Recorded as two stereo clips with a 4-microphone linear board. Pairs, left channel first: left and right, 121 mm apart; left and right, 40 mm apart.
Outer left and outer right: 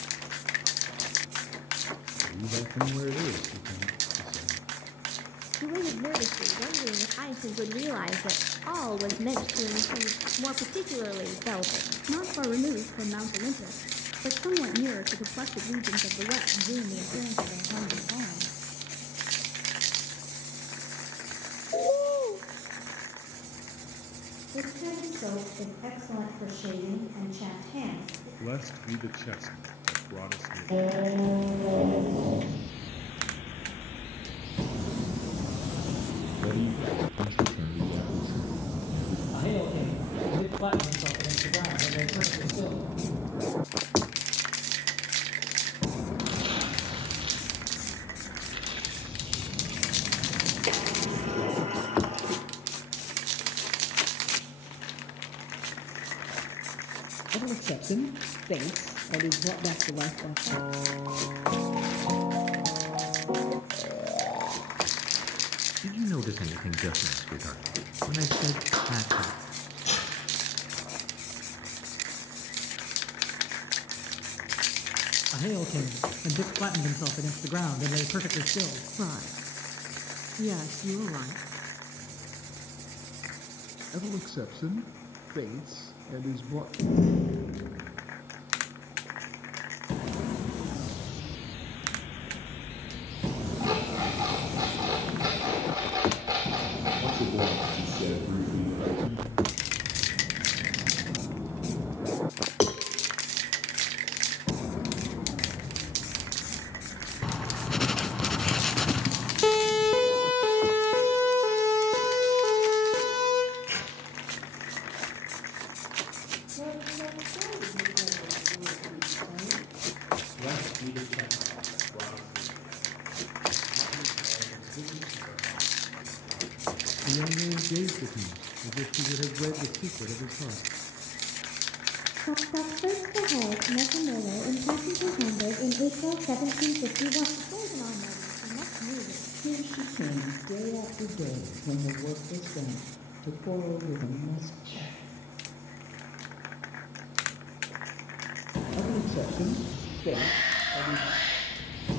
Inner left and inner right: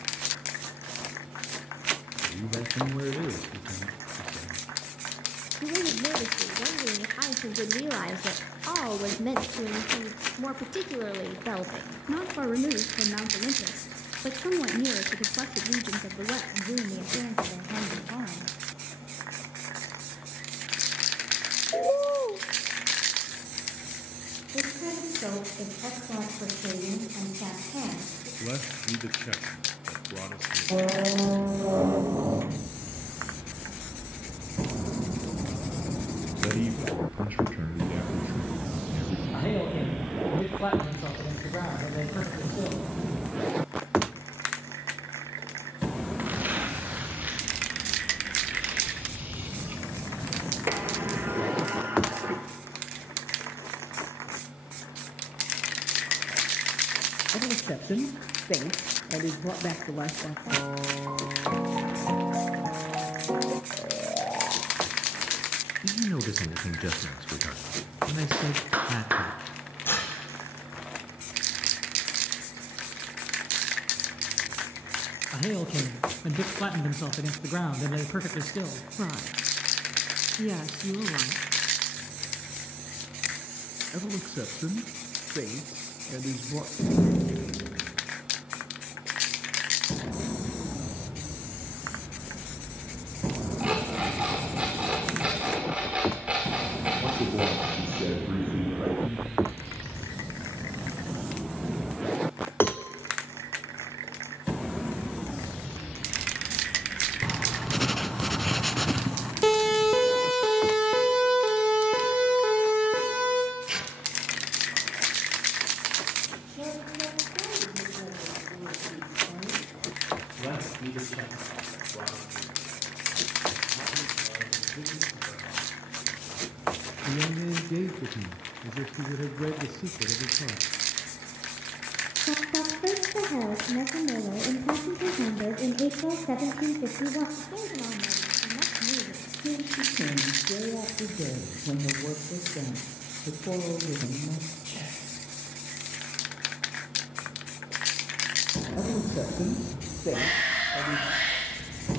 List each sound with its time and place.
2.2 s a man speaking: 30° right (ahead or behind), 1.8 m
5.6 s a woman speaking: 5° right (ahead or behind), 1.5 m
12.1 s a woman speaking: 20° right (ahead or behind), 1.5 m
16.5 s a woman speaking: 55° right (ahead or behind), 2.5 m
21.7 s a bird: 80° left, 0.8 m
24.5 s a woman speaking: 70° right (ahead or behind), 8.5 m
28.4 s a man speaking: 25° left (ahead or behind), 1.7 m
30.7 s a squeak: 80° right, 0.6 m
36.4 s a man speaking: 40° right (ahead or behind), 2 m
39.3 s a man speaking: 50° left (ahead or behind), 8 m
46.2 s tearing paper: 45° right (ahead or behind), 2.5 m
50.7 s a sliding door: 60° right (ahead or behind), 2.5 m
57.3 s a man speaking: 55° left (ahead or behind), 2.0 m
60.5 s a piano: 40° right (ahead or behind), 1.2 m
63.7 s snoring: 40° left (ahead or behind), 3 m
65.8 s a man speaking: 15° right (ahead or behind), 1.3 m
68.3 s a clap: 40° right (ahead or behind), 1.5 m
69.8 s tearing paper: 60° left (ahead or behind), 3.5 m
75.3 s a man speaking: 20° left (ahead or behind), 1.2 m
79.0 s a woman speaking: 25° right (ahead or behind), 1.2 m
83.9 s a man speaking: 35° right (ahead or behind), 1.4 m
86.8 s a door slam: 80° left, 5 m
93.6 s an alarm clock: 30° right (ahead or behind), 8.5 m
97.0 s a man speaking: 55° right (ahead or behind), 7.5 m
102.6 s a cowbell: 60° left (ahead or behind), 2 m
107.2 s writing: 5° left (ahead or behind), 1.0 m
109.4 s a siren: 5° left (ahead or behind), 3.5 m; by 113.4 s 35° right (ahead or behind), 6 m
113.7 s tearing paper: 15° right (ahead or behind), 1.5 m
116.6 s a woman speaking: 30° right (ahead or behind), 5.5 m
120.4 s a man speaking: 30° left (ahead or behind), 7.5 m
127.1 s a man speaking: 10° right (ahead or behind), 1.6 m
132.3 s a woman speaking: 25° left (ahead or behind), 2.5 m
137.4 s a woman speaking: 15° left (ahead or behind), 3.5 m
139.4 s a woman speaking: 75° left (ahead or behind), 4.5 m
144.6 s whispering: 30° right (ahead or behind), 4.5 m
148.8 s a man speaking: 70° left (ahead or behind), 5 m
150.1 s a shout: 40° right (ahead or behind), 6.5 m